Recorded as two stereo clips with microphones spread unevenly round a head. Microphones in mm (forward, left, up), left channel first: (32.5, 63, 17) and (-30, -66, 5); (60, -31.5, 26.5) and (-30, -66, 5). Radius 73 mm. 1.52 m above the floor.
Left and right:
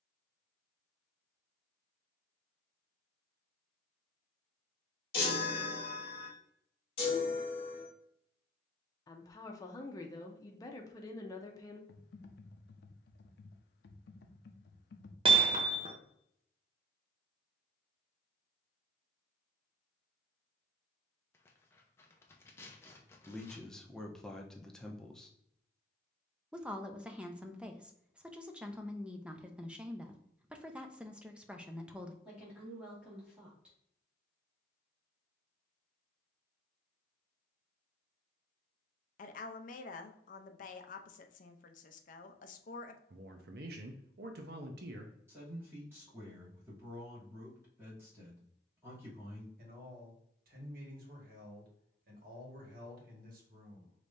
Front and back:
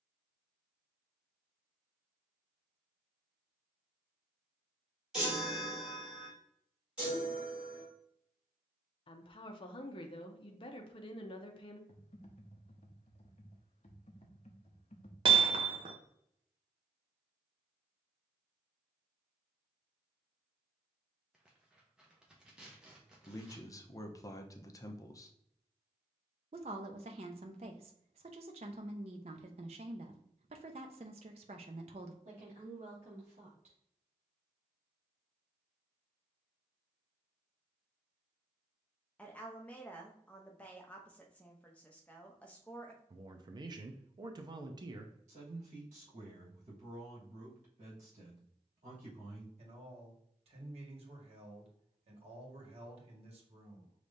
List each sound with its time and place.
5.1 s a chime: 105° left, 1.6 m
7.0 s a chime: 115° left, 2.5 m
9.1 s a woman speaking: straight ahead, 0.7 m
11.9 s typing on a keyboard: 65° left, 0.6 m
15.2 s hammering: 150° right, 0.7 m
21.3 s tearing paper: 100° left, 0.6 m
23.3 s a man speaking: 20° right, 0.7 m
26.5 s a woman speaking: 160° left, 0.6 m
32.2 s a woman speaking: 160° left, 2.5 m
39.2 s a woman speaking: 105° left, 0.6 m
43.1 s a man speaking: 120° right, 0.7 m
45.3 s a man speaking: 170° left, 2.5 m
49.6 s a man speaking: 145° right, 1.8 m